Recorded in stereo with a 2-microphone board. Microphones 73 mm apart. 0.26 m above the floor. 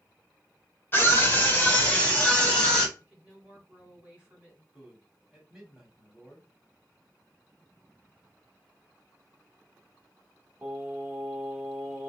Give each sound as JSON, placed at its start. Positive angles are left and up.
{"t": 0.9, "sound": "a scream", "side_deg": 30, "distance_m": 1.3}
{"t": 3.0, "sound": "a woman speaking", "side_deg": -20, "distance_m": 2.5}
{"t": 4.7, "sound": "a man speaking", "side_deg": -5, "distance_m": 1.9}
{"t": 10.6, "sound": "singing", "side_deg": -20, "distance_m": 1.1}